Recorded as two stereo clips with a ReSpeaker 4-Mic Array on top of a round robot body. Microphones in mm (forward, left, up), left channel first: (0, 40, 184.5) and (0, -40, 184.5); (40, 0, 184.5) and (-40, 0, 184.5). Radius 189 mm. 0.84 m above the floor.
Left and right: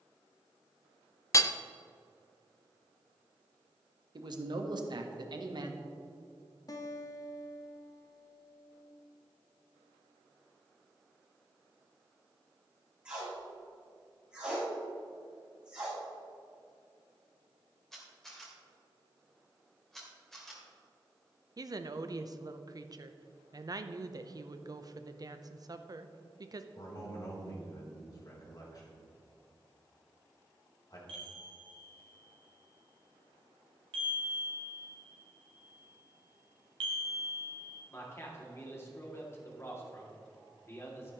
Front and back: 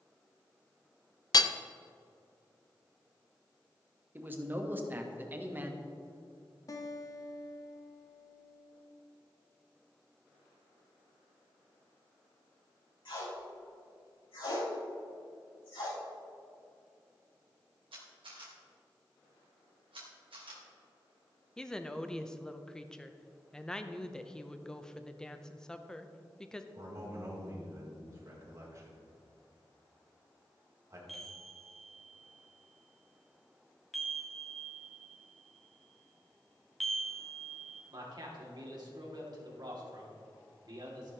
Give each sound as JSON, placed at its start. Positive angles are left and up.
{"t": 1.3, "sound": "hammering", "azimuth_deg": 40, "distance_m": 0.6}
{"t": 4.2, "sound": "a man speaking", "azimuth_deg": -115, "distance_m": 1.4}
{"t": 6.7, "sound": "a guitar", "azimuth_deg": 45, "distance_m": 1.0}
{"t": 13.1, "sound": "tape being pulled", "azimuth_deg": -10, "distance_m": 4.5}
{"t": 17.9, "sound": "a camera shutter", "azimuth_deg": 175, "distance_m": 2.5}
{"t": 21.6, "sound": "a woman speaking", "azimuth_deg": -80, "distance_m": 1.0}
{"t": 26.8, "sound": "a man speaking", "azimuth_deg": 130, "distance_m": 4.0}
{"t": 31.1, "sound": "a chime", "azimuth_deg": -90, "distance_m": 0.6}
{"t": 37.9, "sound": "a man speaking", "azimuth_deg": 145, "distance_m": 3.0}